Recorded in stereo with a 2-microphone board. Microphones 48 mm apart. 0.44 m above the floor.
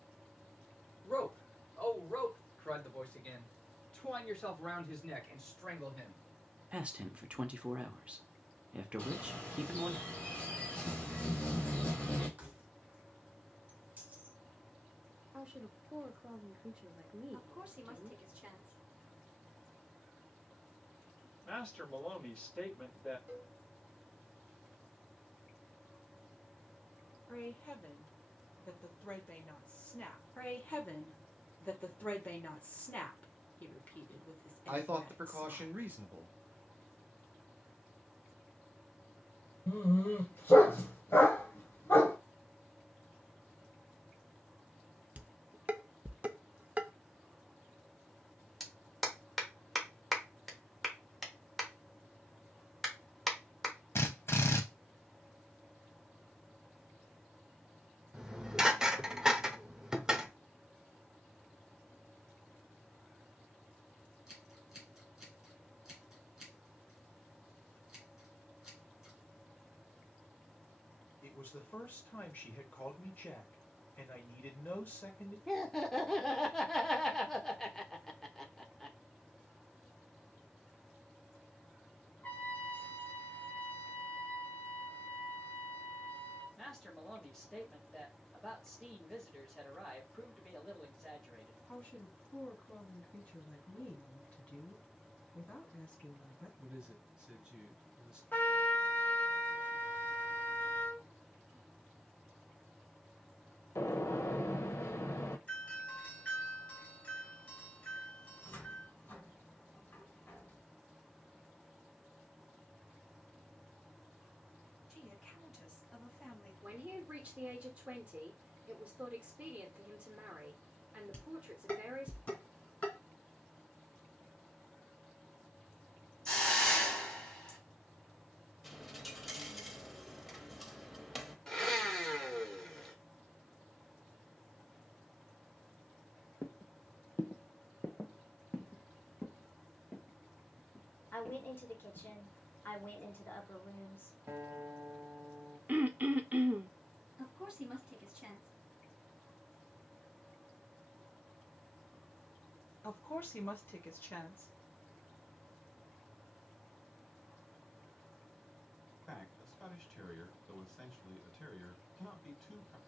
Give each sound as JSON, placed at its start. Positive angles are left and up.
{"t": 1.0, "sound": "a man speaking", "side_deg": 25, "distance_m": 2.0}
{"t": 6.7, "sound": "a man speaking", "side_deg": -25, "distance_m": 0.7}
{"t": 9.0, "sound": "a bird", "side_deg": 25, "distance_m": 2.5}
{"t": 12.4, "sound": "keys jangling", "side_deg": -35, "distance_m": 1.6}
{"t": 15.3, "sound": "a woman speaking", "side_deg": -15, "distance_m": 1.0}
{"t": 17.3, "sound": "a woman speaking", "side_deg": -30, "distance_m": 1.2}
{"t": 21.4, "sound": "a man speaking", "side_deg": 10, "distance_m": 2.0}
{"t": 23.3, "sound": "a cowbell", "side_deg": -40, "distance_m": 1.3}
{"t": 27.3, "sound": "a woman speaking", "side_deg": 30, "distance_m": 1.5}
{"t": 30.4, "sound": "a woman speaking", "side_deg": 35, "distance_m": 1.5}
{"t": 34.7, "sound": "a man speaking", "side_deg": -40, "distance_m": 1.1}
{"t": 39.7, "sound": "a dog barking", "side_deg": 45, "distance_m": 1.7}
{"t": 45.2, "sound": "dishes clattering", "side_deg": -30, "distance_m": 0.5}
{"t": 48.6, "sound": "a clap", "side_deg": 0, "distance_m": 1.3}
{"t": 54.0, "sound": "a drill", "side_deg": 60, "distance_m": 1.0}
{"t": 58.1, "sound": "dishes clattering", "side_deg": -15, "distance_m": 0.6}
{"t": 64.3, "sound": "scissors", "side_deg": -5, "distance_m": 2.5}
{"t": 71.2, "sound": "a man speaking", "side_deg": 40, "distance_m": 1.3}
{"t": 75.5, "sound": "laughter", "side_deg": 10, "distance_m": 0.9}
{"t": 82.2, "sound": "a trumpet", "side_deg": 35, "distance_m": 1.9}
{"t": 86.6, "sound": "a man speaking", "side_deg": 5, "distance_m": 2.0}
{"t": 91.7, "sound": "a woman speaking", "side_deg": 25, "distance_m": 3.0}
{"t": 96.6, "sound": "a man speaking", "side_deg": -20, "distance_m": 3.0}
{"t": 98.3, "sound": "a trumpet", "side_deg": 40, "distance_m": 1.4}
{"t": 103.8, "sound": "a gunshot", "side_deg": 70, "distance_m": 0.7}
{"t": 105.5, "sound": "a doorbell", "side_deg": 25, "distance_m": 3.0}
{"t": 108.3, "sound": "a cupboard door", "side_deg": 45, "distance_m": 1.9}
{"t": 114.9, "sound": "a woman speaking", "side_deg": 0, "distance_m": 3.5}
{"t": 116.6, "sound": "a man speaking", "side_deg": -25, "distance_m": 1.1}
{"t": 121.1, "sound": "dishes clattering", "side_deg": 25, "distance_m": 3.0}
{"t": 126.2, "sound": "a hiss", "side_deg": 15, "distance_m": 2.0}
{"t": 128.6, "sound": "a dropped coin", "side_deg": 0, "distance_m": 0.7}
{"t": 131.5, "sound": "a blender", "side_deg": 10, "distance_m": 1.0}
{"t": 136.4, "sound": "footsteps", "side_deg": 50, "distance_m": 0.9}
{"t": 141.1, "sound": "a woman speaking", "side_deg": 45, "distance_m": 1.4}
{"t": 144.3, "sound": "a guitar", "side_deg": -50, "distance_m": 1.0}
{"t": 145.7, "sound": "throat clearing", "side_deg": -35, "distance_m": 0.5}
{"t": 147.2, "sound": "a woman speaking", "side_deg": -15, "distance_m": 3.5}
{"t": 152.8, "sound": "a woman speaking", "side_deg": 50, "distance_m": 1.2}
{"t": 159.1, "sound": "a man speaking", "side_deg": 10, "distance_m": 1.4}